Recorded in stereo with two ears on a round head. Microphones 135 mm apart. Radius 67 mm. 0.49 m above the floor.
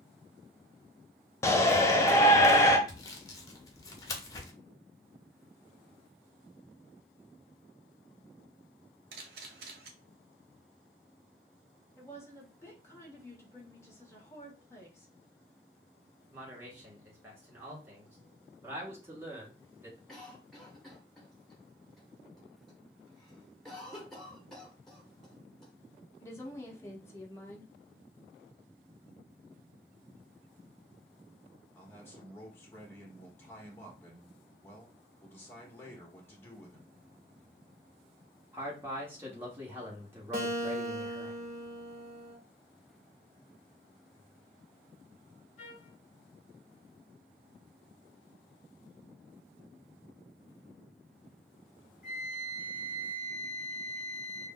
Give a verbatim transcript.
Wasn't a bit kind of you to bring me to such a horrid place. Moderation is best in all things. But I was to learn that... It is only a fancy of mine. I'll have some ropes ready and we'll tie him up and, well, we'll decide later what to do with him. Hard by stood lovely Helen with the rope ready in her.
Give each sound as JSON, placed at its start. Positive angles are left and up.
{"t": 1.4, "sound": "a shout", "side_deg": 20, "distance_m": 0.8}
{"t": 2.9, "sound": "sawing", "side_deg": 25, "distance_m": 0.8}
{"t": 9.1, "sound": "a camera shutter", "side_deg": -75, "distance_m": 0.9}
{"t": 12.0, "sound": "a woman speaking", "side_deg": 20, "distance_m": 1.1}
{"t": 16.3, "sound": "a man speaking", "side_deg": -15, "distance_m": 1.6}
{"t": 18.6, "sound": "a man speaking", "side_deg": -15, "distance_m": 1.2}
{"t": 20.1, "sound": "a cough", "side_deg": 5, "distance_m": 0.9}
{"t": 26.2, "sound": "a woman speaking", "side_deg": 15, "distance_m": 0.8}
{"t": 31.8, "sound": "a man speaking", "side_deg": 15, "distance_m": 1.3}
{"t": 38.5, "sound": "a man speaking", "side_deg": -15, "distance_m": 1.0}
{"t": 40.3, "sound": "a guitar", "side_deg": -45, "distance_m": 1.8}
{"t": 45.6, "sound": "a trumpet", "side_deg": 50, "distance_m": 2.0}
{"t": 52.0, "sound": "a flute", "side_deg": 45, "distance_m": 3.0}